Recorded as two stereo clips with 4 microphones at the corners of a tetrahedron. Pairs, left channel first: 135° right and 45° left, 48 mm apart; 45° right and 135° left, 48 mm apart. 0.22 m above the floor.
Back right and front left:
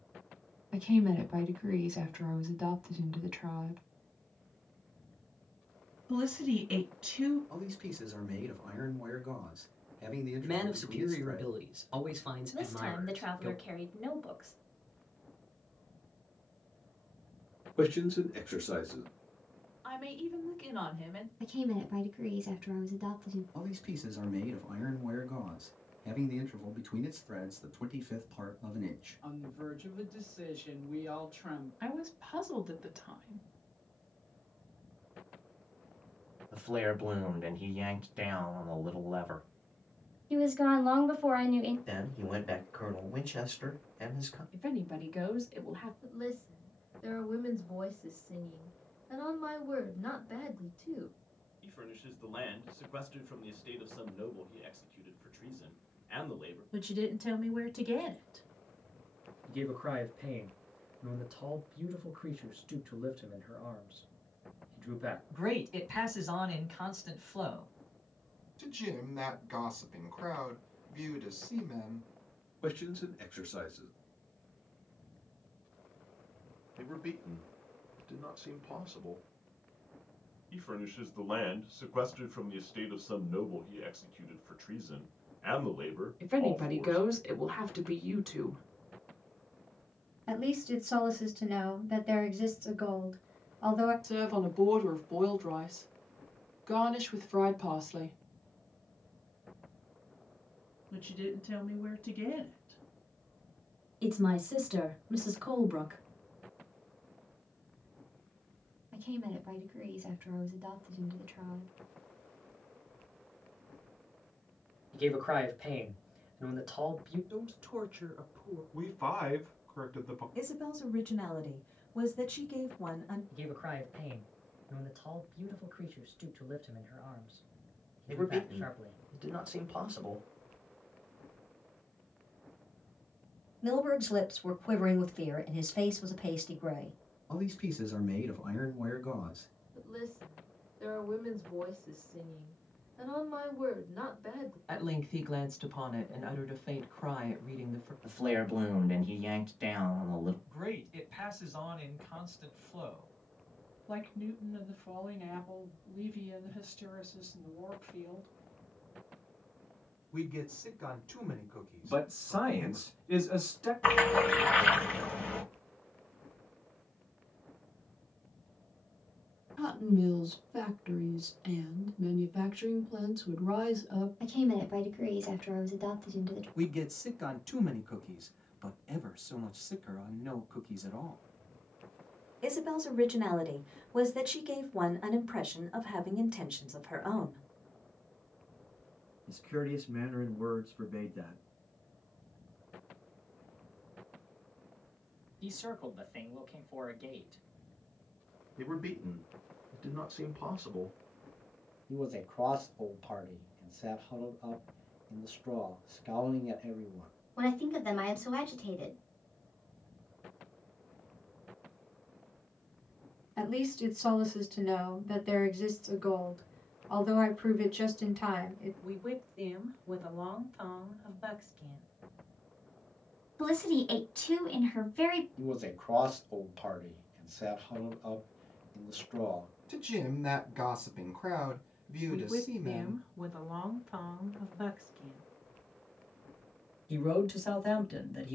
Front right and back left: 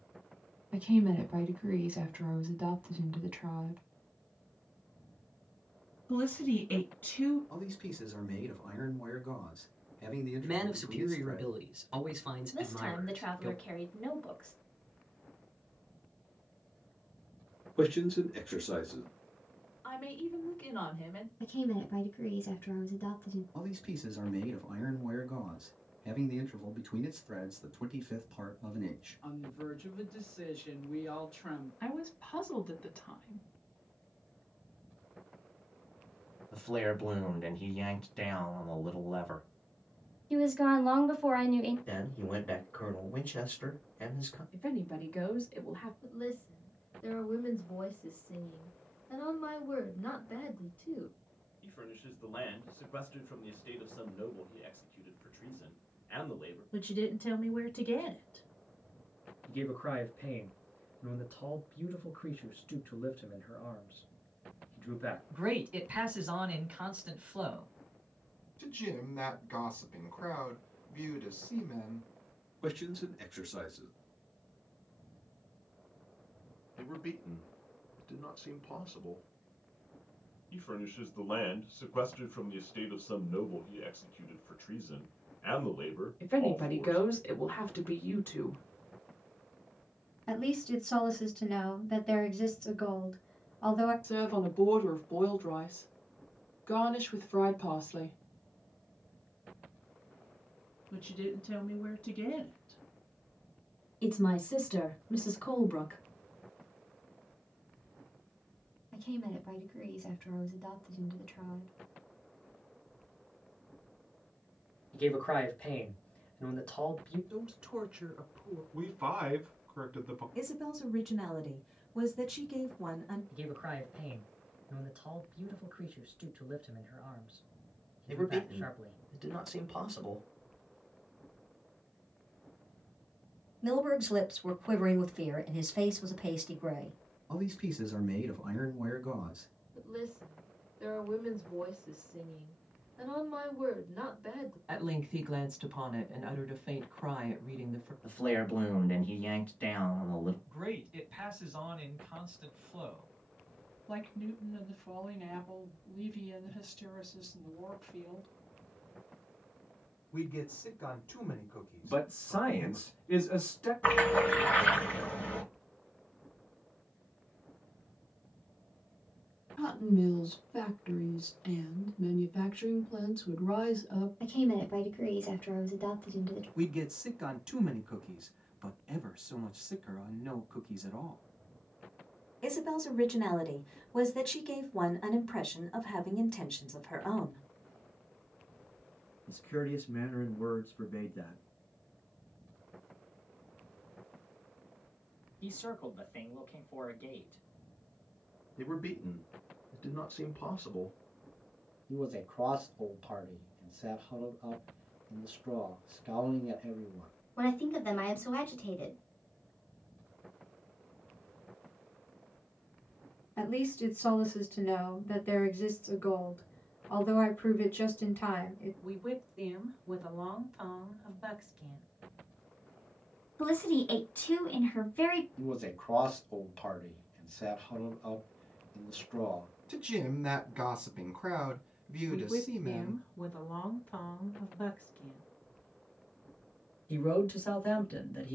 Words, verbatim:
I came at it by degrees after I was adopted into the tribe. Felicity ate two... All these pieces are made of iron wire gauze, having the... Man of superior abilities always finds This admirers. Time, the traveler Go. carried no books. Questions and exercises. I may even look in on him and... I came at it by degrees after I was adopted in... All these pieces are made of iron wire gauze, having the interval between its threads the twenty-fifth part of an inch. On the verge of a decision, we all trembled. I was puzzled at the time. The flare bloomed, and he yanked down on the little lever. He was gone long before I knew ink. Then he went back to Colonel Winchester and his company. If anybody goes, it will have to... Listen, there are women's voices singing. And on my word, not badly, too. He furnishes the land, sequestered from the estate of some noble he executed for treason, and the labor. But you didn't tell me where to get it. He gave a cry of pain, and when the tall, beautiful creature stooped to lift him in her arms, he drew back. Great, it passes on in constant flow. To Jim, that gossiping crowd, viewed as seamen. Questions and exercises. They were beaten. It did not seem possible. He furnishes the land, sequestered from the estate of some noble he executed for treason, and the labor. If anybody goes, it will have to be you two. At least it solaces to know that there exists a gold, although I serve on a border of boiled rice, garnish with fried parsley. But you didn't tell me where to get it. It's my sister, Missus Colebrook. I came at it by degrees after I was adopted into the tribe. He gave a cry of pain, and when the tall beauty... Don't torture a poor... We five, corrected the... Isabel's originality was that she gave one un... He gave a cry of pain, and when the tall, beautiful creature stooped to lift him in her arms, he drew back sharply. It did not seem possible. Milburgh's lips were quivering with fear, and his face was a pasty gray. All these pieces are made of iron wire gauze. But listen, there are women's voices singing, and on my word, not bad. At length he glanced upon it and uttered a faint cry at reading the... Fr the flare bloomed, and he yanked down on the little... Great, it passes on in constant flow. Like Newton and the falling apple, Levy and the hysteresis in the warp field. We'd get sick on too many cookies. But science is a step... Cotton mills, factories, and manufacturing plants would rise up. I came at it by degrees after I was adopted into the... We'd get sick on too many cookies, but ever so much sicker on no cookies at all. Isabel's originality was that she gave one an impression of having intentions of her own. His courteous manner and words forbade that. He circled the thing looking for a gate. They were beaten. It did not seem possible. He was a cross old party and sat huddled up in the straw, scowling at everyone. When I think of them, I am so agitated. At least it solaces to know that there exists a gold. Although I prove it just in time, it... We whipped them with a long thong of buckskin. Felicity ate two in her very... He was a cross old party and sat huddled up in the straw. To Jim, that gossiping crowd viewed as seamen. We whipped them with a long thong of buckskin. He rode to Southampton that he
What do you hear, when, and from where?
0.7 s a woman speaking: 105° left, 1.2 m
6.1 s a woman speaking: 25° right, 2 m
7.5 s a man speaking: 10° right, 1.2 m
10.4 s a man speaking: 90° left, 1.1 m
12.5 s a woman speaking: 40° right, 1.2 m
17.8 s a man speaking: 95° right, 1.0 m
19.8 s a woman speaking: 70° right, 1.8 m
21.4 s a woman speaking: 35° right, 1.8 m
23.5 s a man speaking: 100° left, 1.1 m
29.2 s a woman speaking: 80° right, 1.6 m
31.8 s a woman speaking: 15° right, 1.2 m
36.5 s a man speaking: 15° left, 1.2 m
40.3 s a woman speaking: 70° left, 1.0 m
41.9 s a man speaking: 70° right, 2 m
44.5 s a woman speaking: 60° right, 1.5 m
46.0 s a woman speaking: 75° right, 1.5 m
51.6 s a man speaking: 70° right, 1.8 m
56.7 s a woman speaking: 35° right, 1.3 m
59.5 s a man speaking: 30° right, 2 m
65.3 s a man speaking: 120° left, 1.4 m
68.6 s a man speaking: 40° right, 1.6 m
72.6 s a man speaking: 145° right, 1.0 m
76.8 s a man speaking: 5° right, 1.1 m
80.5 s a man speaking: 30° right, 1.9 m
86.2 s a woman speaking: 40° right, 1.7 m
90.3 s a woman speaking: 5° right, 0.9 m
94.0 s a woman speaking: 50° right, 1.5 m
100.9 s a woman speaking: 95° right, 1.9 m
104.0 s a woman speaking: 25° right, 1.3 m
108.9 s a woman speaking: 30° left, 1.2 m
114.9 s a man speaking: 30° right, 1.1 m
117.3 s a woman speaking: 90° left, 1.1 m
118.7 s a man speaking: 160° left, 1.5 m
120.3 s a woman speaking: 145° right, 1.2 m
123.3 s a man speaking: 110° left, 1.1 m
128.1 s a man speaking: 60° left, 1.1 m
133.6 s a woman speaking: 170° right, 1.1 m
137.3 s a man speaking: 170° left, 1.2 m
139.8 s a woman speaking: 165° left, 1.7 m
144.7 s a woman speaking: 165° left, 1.1 m
148.0 s a man speaking: 45° right, 1.3 m
150.5 s a man speaking: 115° left, 1.3 m
153.9 s a woman speaking: 120° right, 1.1 m
160.1 s a man speaking: 75° right, 1.7 m
161.8 s a man speaking: 65° right, 1.7 m
163.8 s a splash: 80° right, 2 m
169.6 s a woman speaking: 40° right, 1.4 m
174.2 s a woman speaking: 55° right, 1.8 m
176.6 s a man speaking: 145° left, 0.9 m
182.4 s a woman speaking: 5° left, 1.0 m
189.3 s a man speaking: 30° right, 2 m
195.4 s a man speaking: 45° right, 1.3 m
198.6 s a man speaking: 35° right, 2 m
201.9 s a man speaking: 160° left, 1.4 m
207.4 s a woman speaking: 75° right, 1.9 m
213.4 s a woman speaking: 50° right, 1.6 m
218.8 s a woman speaking: 85° left, 1.2 m
223.4 s a woman speaking: 75° right, 1.4 m
225.4 s a man speaking: 25° right, 1.0 m
229.7 s a man speaking: 95° left, 1.5 m
232.1 s a woman speaking: 20° right, 1.6 m
236.9 s a man speaking: 55° right, 2 m